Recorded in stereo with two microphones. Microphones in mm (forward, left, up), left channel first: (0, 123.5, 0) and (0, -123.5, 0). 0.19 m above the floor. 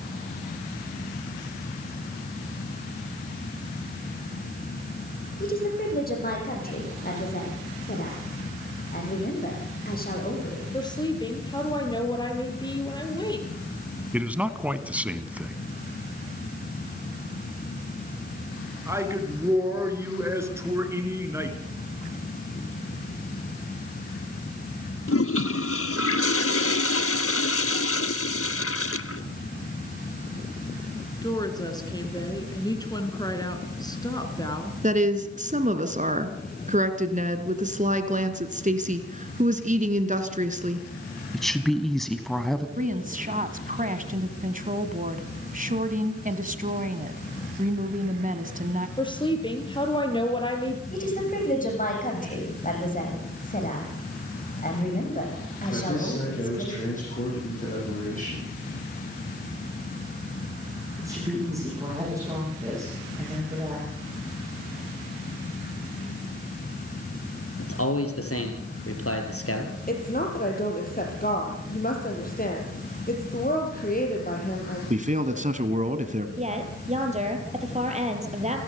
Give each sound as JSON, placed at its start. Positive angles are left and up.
{"t": 5.4, "sound": "a woman speaking", "side_deg": 35, "distance_m": 7.0}
{"t": 10.7, "sound": "a woman speaking", "side_deg": 15, "distance_m": 4.0}
{"t": 14.1, "sound": "a man speaking", "side_deg": -5, "distance_m": 1.2}
{"t": 18.9, "sound": "a man speaking", "side_deg": -10, "distance_m": 3.0}
{"t": 25.1, "sound": "a toilet flushing", "side_deg": 65, "distance_m": 0.8}
{"t": 31.2, "sound": "a woman speaking", "side_deg": 15, "distance_m": 3.0}
{"t": 34.8, "sound": "a woman speaking", "side_deg": -30, "distance_m": 1.9}
{"t": 41.3, "sound": "a woman speaking", "side_deg": 0, "distance_m": 1.0}
{"t": 42.8, "sound": "a woman speaking", "side_deg": -30, "distance_m": 1.7}
{"t": 49.0, "sound": "a woman speaking", "side_deg": 20, "distance_m": 3.5}
{"t": 50.9, "sound": "a woman speaking", "side_deg": 30, "distance_m": 8.5}
{"t": 55.7, "sound": "a man speaking", "side_deg": 30, "distance_m": 8.0}
{"t": 61.0, "sound": "a woman speaking", "side_deg": -10, "distance_m": 9.0}
{"t": 67.6, "sound": "a man speaking", "side_deg": 65, "distance_m": 4.5}
{"t": 69.9, "sound": "a woman speaking", "side_deg": 35, "distance_m": 5.0}
{"t": 74.9, "sound": "a man speaking", "side_deg": -30, "distance_m": 1.5}
{"t": 76.4, "sound": "a woman speaking", "side_deg": -25, "distance_m": 4.0}